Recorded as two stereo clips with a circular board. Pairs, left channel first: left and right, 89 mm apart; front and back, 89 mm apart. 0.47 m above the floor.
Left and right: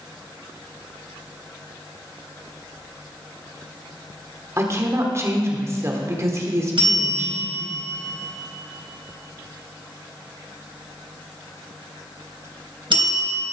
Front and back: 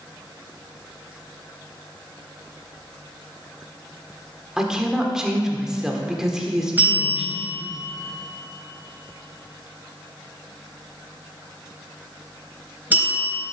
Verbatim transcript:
I cannot change myself because he is changed.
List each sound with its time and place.
4.6 s a woman speaking: 100° right, 1.4 m
6.8 s a bell: 110° right, 4 m